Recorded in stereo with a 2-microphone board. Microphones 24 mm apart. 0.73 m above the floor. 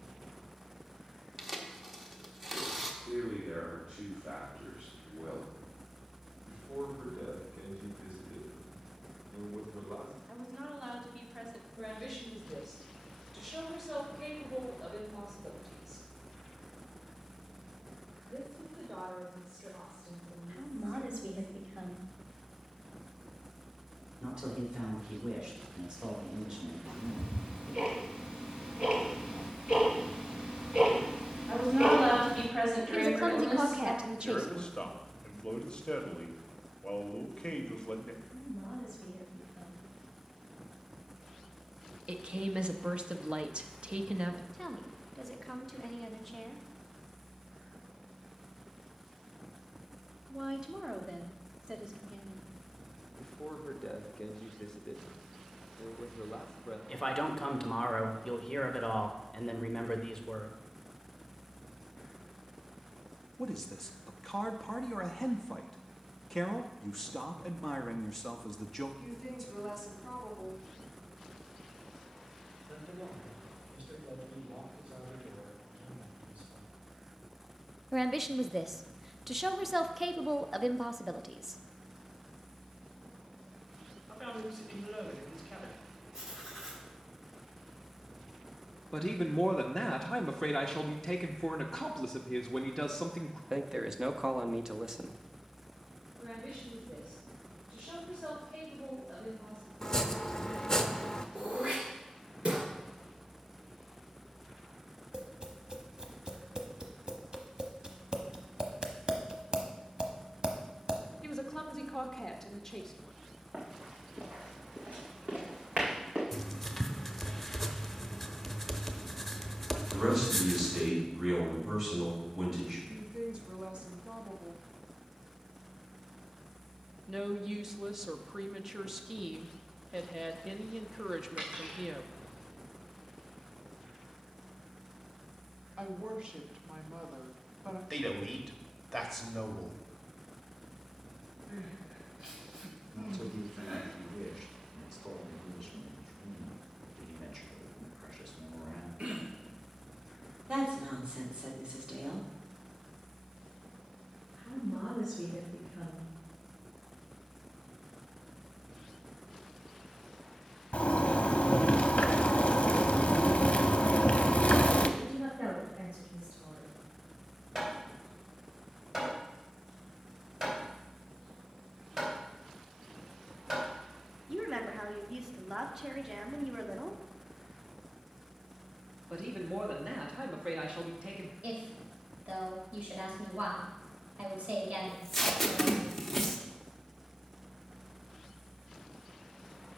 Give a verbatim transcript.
Clearly, there are two factors. Well, before her death, Kennedy visited and with her life. I was not allowed to be present. Her ambition was this, to show herself capable of impossibilities. This is the daughter of Mister Austen. How modest we have become. Not till he found what he wished and expelled the Englishman. I was not allowed to be present during her illness. The chariot stopped and floated steadily while a little cage was let down. How modest we have become. It came as a burst of light, taken up. Tell me, does it come to any other chair? Why, tomorrow then, said his companion. Before her death, Genji visited her with her last breath. If I don't come tomorrow, you'll hear of it all, and then remember these words. What is this, a card party or a hen fight? Carol, you stop admiring yourself as the joke. Few things were less improbable. Her ambition was this, to show herself capable of impossibilities. I found him sitting alone in his cabin. But even more than that, I'm afraid I shall be taken for an accomplice of his when he does something. I think there is no call on me to listen. Her ambition is this, to show herself capable of impossibilities. He was a clumsy coquette and a chaste one. The rest of the estate, real and personal, went to few things were less improbable. No useless or premature scheme had had any encouragement from him. I worshipped my mother, but they don't eat. That's noble. Until he found he wished and expelled the Englishman did he mention the precious memorandum. That's nonsense, said Missus Dale. How modest we have become. I do not know, answered Miss Tory. You remember how you used to love cherry jam when you were little? But even more than that, I'm afraid I shall be taken. If, though, you should ask me why, I would say again.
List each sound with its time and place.
1.4 s tearing paper: 10° right (ahead or behind), 0.9 m
3.0 s a man speaking: 40° right (ahead or behind), 1.7 m
6.4 s a man speaking: 70° right (ahead or behind), 2.5 m
10.3 s a woman speaking: 25° right (ahead or behind), 1.4 m
11.8 s a woman speaking: 10° right (ahead or behind), 3.5 m
18.3 s a woman speaking: 15° right (ahead or behind), 1.9 m
20.5 s a woman speaking: 50° right (ahead or behind), 1.6 m
24.2 s a man speaking: 35° right (ahead or behind), 2.5 m
26.9 s ticking: 45° right (ahead or behind), 3 m
31.5 s a woman speaking: 40° right (ahead or behind), 4 m
32.9 s a woman speaking: 45° right (ahead or behind), 0.8 m
34.2 s a man speaking: 35° left (ahead or behind), 1.0 m
38.2 s a woman speaking: 25° right (ahead or behind), 3.5 m
42.1 s a woman speaking: 45° right (ahead or behind), 0.6 m
44.5 s a woman speaking: centre (ahead or behind), 0.9 m
50.3 s a woman speaking: 25° right (ahead or behind), 1.1 m
53.2 s a man speaking: 20° left (ahead or behind), 0.8 m
56.9 s a man speaking: 20° left (ahead or behind), 0.8 m
63.4 s a man speaking: centre (ahead or behind), 0.5 m
69.0 s a woman speaking: 5° right (ahead or behind), 1.9 m
72.7 s a man speaking: 65° right (ahead or behind), 3.5 m
77.9 s a woman speaking: 5° right (ahead or behind), 0.5 m
84.1 s a man speaking: 15° right (ahead or behind), 2.5 m
86.1 s writing: 30° right (ahead or behind), 2.5 m
88.9 s a man speaking: 5° left (ahead or behind), 0.6 m
93.5 s a man speaking: 20° right (ahead or behind), 0.6 m
96.2 s a woman speaking: 55° right (ahead or behind), 2.5 m
99.8 s chopping: 25° left (ahead or behind), 0.6 m
101.3 s throat clearing: 55° right (ahead or behind), 3.5 m
105.1 s tapping: 35° right (ahead or behind), 0.9 m
111.2 s a woman speaking: 15° left (ahead or behind), 0.9 m
113.5 s running footsteps: 75° right (ahead or behind), 3.5 m; by 116.2 s 45° right (ahead or behind), 3.5 m
116.3 s writing: 5° left (ahead or behind), 0.7 m
119.9 s a man speaking: 25° right (ahead or behind), 4.5 m
122.9 s a woman speaking: 50° right (ahead or behind), 0.7 m
127.1 s a woman speaking: 15° right (ahead or behind), 0.6 m
131.4 s a dropped coin: 65° right (ahead or behind), 2.5 m
135.8 s a woman speaking: 40° right (ahead or behind), 0.9 m
137.9 s a man speaking: centre (ahead or behind), 1.3 m
141.5 s crying: 40° right (ahead or behind), 2.5 m
142.9 s a man speaking: 15° right (ahead or behind), 1.9 m
149.0 s throat clearing: 75° right (ahead or behind), 2 m
150.5 s a woman speaking: 45° right (ahead or behind), 2 m
154.3 s a woman speaking: 5° right (ahead or behind), 2.5 m
160.7 s a zipper: 75° left (ahead or behind), 0.6 m
165.0 s a woman speaking: 60° right (ahead or behind), 3.5 m
167.6 s hammering: 25° right (ahead or behind), 3 m
174.3 s a woman speaking: 20° right (ahead or behind), 1.0 m
179.1 s a man speaking: 45° right (ahead or behind), 1.2 m
181.4 s a woman speaking: 70° right (ahead or behind), 3 m
184.9 s tape being pulled: 5° left (ahead or behind), 0.9 m